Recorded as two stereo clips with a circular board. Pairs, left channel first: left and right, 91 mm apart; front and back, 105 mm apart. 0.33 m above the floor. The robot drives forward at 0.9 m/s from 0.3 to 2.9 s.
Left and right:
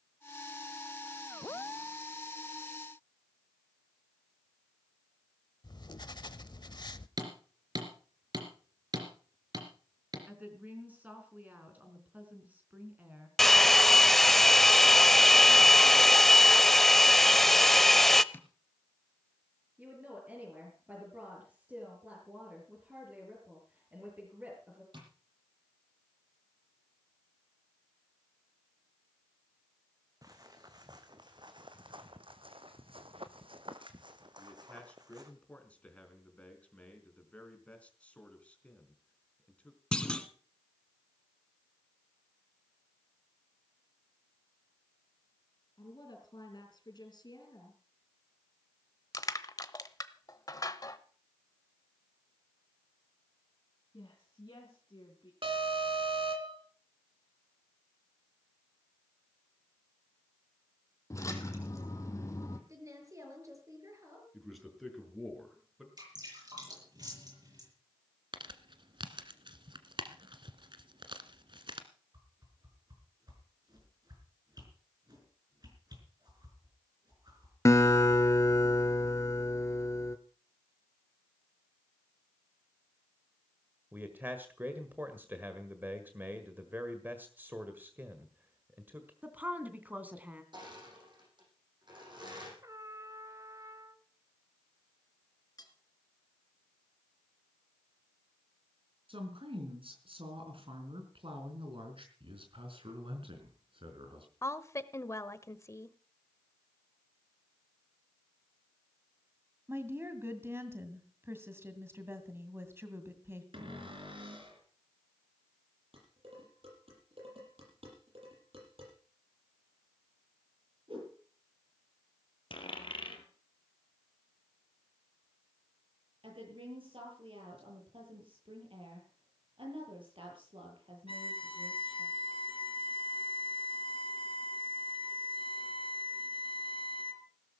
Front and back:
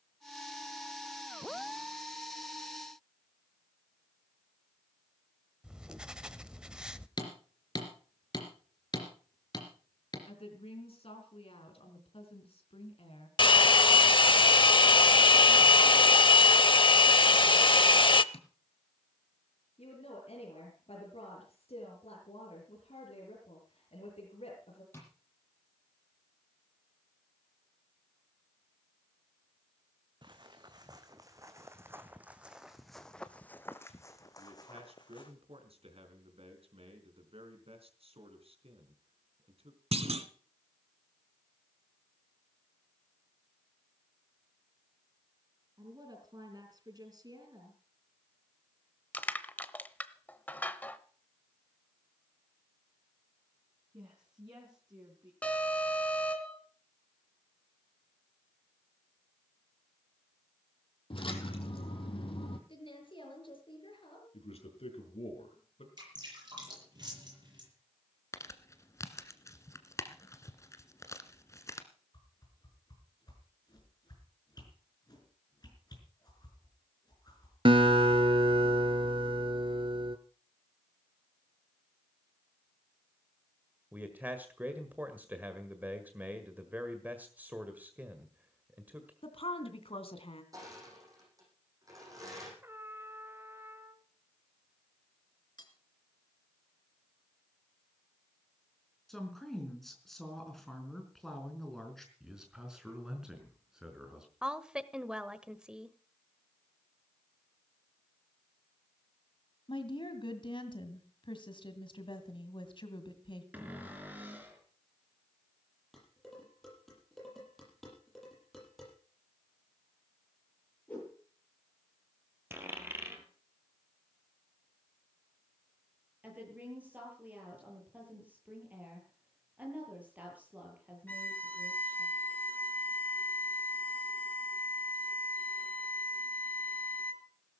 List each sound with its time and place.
5.6 s writing: 100° left, 0.7 m
7.2 s hammering: 50° right, 3.5 m
10.3 s a woman speaking: 20° right, 4 m
13.4 s a hair dryer: 5° left, 0.6 m
18.3 s tapping: 20° left, 1.9 m
19.8 s a woman speaking: 15° right, 5.5 m
24.9 s tapping: 65° right, 9.5 m
30.2 s footsteps: 140° right, 1.9 m; by 35.3 s 40° right, 1.7 m
34.4 s a man speaking: 165° left, 3.5 m
39.9 s a clunk: 170° left, 1.4 m
45.8 s a woman speaking: 130° left, 6 m
49.1 s crushing: 70° left, 0.9 m
53.9 s a woman speaking: 130° left, 3 m
55.4 s an alarm: 80° right, 2 m
61.1 s a splash: 35° left, 2.5 m
62.7 s a woman speaking: 35° right, 5.5 m
64.3 s a man speaking: straight ahead, 5.5 m
66.0 s dripping: 135° right, 9 m
68.3 s crumpling: 60° right, 1.4 m
72.1 s a whoosh: 50° right, 6 m
77.7 s a guitar: 145° left, 1.0 m
83.9 s a man speaking: 130° right, 1.6 m
89.2 s a woman speaking: 20° right, 2.5 m
90.5 s crushing: 125° right, 8 m
92.6 s a trumpet: 125° right, 1.3 m
95.6 s cutlery clinking: 45° left, 2.5 m
99.1 s a woman speaking: 90° right, 4.5 m
102.2 s a man speaking: 95° right, 4.5 m
104.4 s a woman speaking: 105° left, 1.0 m
109.7 s a woman speaking: 30° right, 2 m
113.5 s a cupboard door: 105° right, 4 m
115.9 s dishes clattering: 90° right, 8 m
120.9 s a whoosh: 75° right, 9.5 m
122.5 s a dropped coin: 110° left, 2 m
126.2 s a woman speaking: 105° right, 9 m
131.1 s a violin: 70° left, 3 m